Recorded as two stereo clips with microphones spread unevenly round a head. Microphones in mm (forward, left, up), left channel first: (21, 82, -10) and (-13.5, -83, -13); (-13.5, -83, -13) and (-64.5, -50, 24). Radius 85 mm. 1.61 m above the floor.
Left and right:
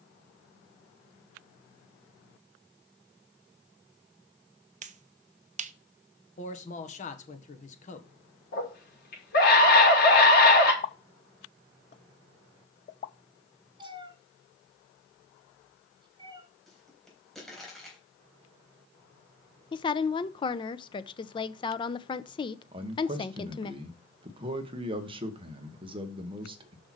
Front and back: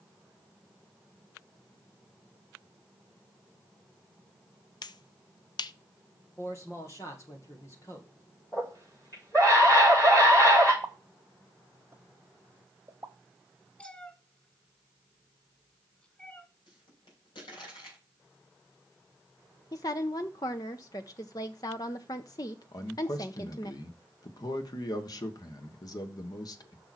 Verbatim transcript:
Four small shots went through his coat. He sat in one corner, stretched his legs out on the front seat, and sank into me. The poetry of Chopin is of the most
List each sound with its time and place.
4.8 s a finger snap: 55° right, 0.7 m
6.4 s a man speaking: 30° left, 1.4 m
8.5 s a scream: 45° left, 5 m
10.8 s a pop: 120° left, 0.5 m
13.8 s a cat meowing: 140° right, 1.7 m
16.7 s a pop: 10° right, 3.5 m
19.7 s a woman speaking: 35° left, 0.6 m
22.7 s a man speaking: 40° right, 1.4 m